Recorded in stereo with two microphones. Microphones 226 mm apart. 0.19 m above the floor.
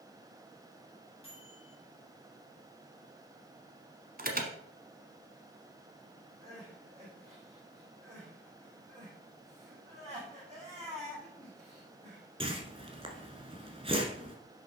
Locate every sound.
1.2 s a microwave: 65° left (ahead or behind), 3.5 m
4.2 s an alarm: 40° right (ahead or behind), 1.3 m
6.4 s crying: 30° right (ahead or behind), 5 m
12.4 s a whoosh: 25° right (ahead or behind), 1.4 m